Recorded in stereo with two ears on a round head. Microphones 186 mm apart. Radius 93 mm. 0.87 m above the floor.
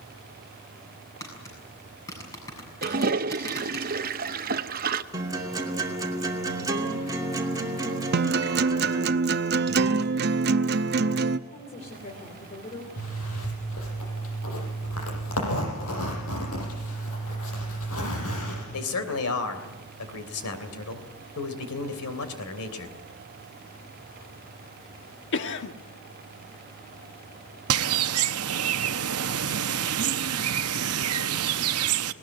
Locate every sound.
1.2 s tapping: 15° left (ahead or behind), 7 m
2.8 s a toilet flushing: 45° right (ahead or behind), 0.8 m
5.1 s a guitar: 20° right (ahead or behind), 2.5 m
8.1 s a guitar: 50° right (ahead or behind), 0.7 m
11.5 s a woman speaking: 35° left (ahead or behind), 3 m
13.0 s a zipper: 70° left (ahead or behind), 7 m
18.7 s a man speaking: 85° left, 3 m
25.3 s a cough: 60° left (ahead or behind), 1.5 m
27.7 s a bird: 80° right, 0.7 m